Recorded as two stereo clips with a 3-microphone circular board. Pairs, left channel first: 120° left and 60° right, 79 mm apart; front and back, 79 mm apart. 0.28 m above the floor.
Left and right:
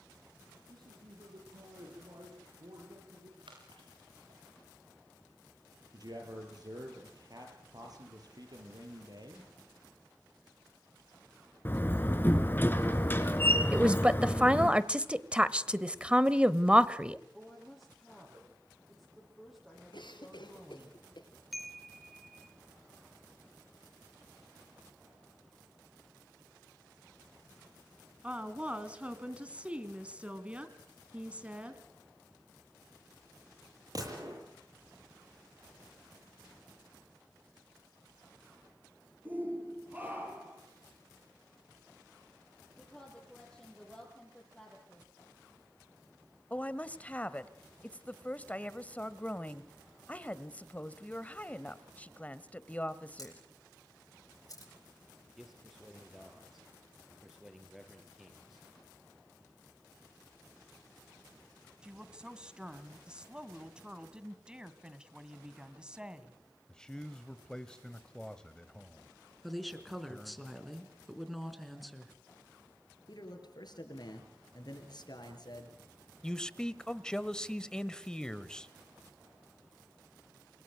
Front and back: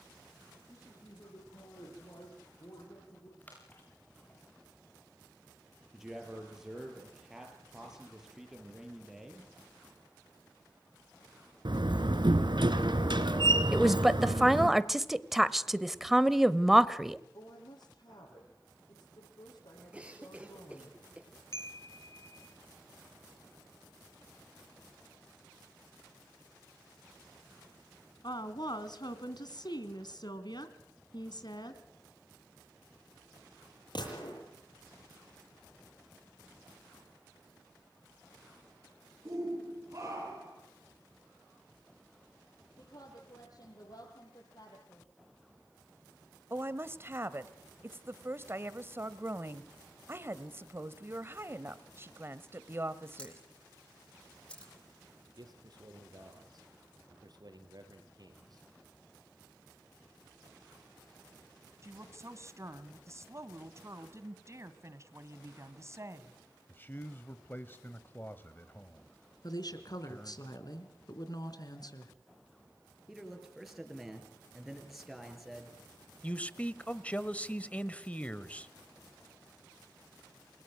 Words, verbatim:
Did you ever observe a cat crossing the street on a rainy day? It was but the final artistic touch to this comedy of mockery. Oh, I must have it. It's the first I ever saw alone. I was hoping to see Miss Sylvia, he said. Oh, I must have it. It's the first I ever saw growing. I hadn't supposed we were high enough. She glanced at the officers. Gifts persuading gods, persuading reverend kings. She looked so stern that the slow little turtle didn't dare finish what he had begun to say. The shoes were placed in a closet at home. Alicia colored slightly, but would not answer. Peter looked first at the man, and then at the sky and said, "You speak of jealousies and fears."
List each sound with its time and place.
0.7 s a man speaking: 40° right, 8.5 m
3.4 s a splash: 70° right, 9 m
5.9 s a man speaking: 95° right, 8 m
11.7 s a door slam: 175° right, 2 m
13.7 s a woman speaking: 100° right, 1.0 m
17.3 s a woman speaking: 25° left, 9 m
19.9 s a cough: 105° left, 5 m
21.5 s a chime: 30° left, 0.9 m
28.2 s a woman speaking: 15° left, 2.5 m
34.0 s a gunshot: 20° right, 9 m
39.2 s a shout: 130° right, 7.5 m
42.8 s a woman speaking: 30° left, 7.5 m
46.5 s a woman speaking: 175° left, 1.2 m
53.2 s a camera shutter: 75° left, 8.5 m
55.4 s a man speaking: 145° right, 6 m
61.8 s a woman speaking: 135° right, 2 m
66.7 s a man speaking: 45° left, 1.2 m
69.4 s a woman speaking: 30° left, 3.5 m
73.1 s a man speaking: 95° left, 6.5 m
76.2 s a man speaking: 50° left, 1.1 m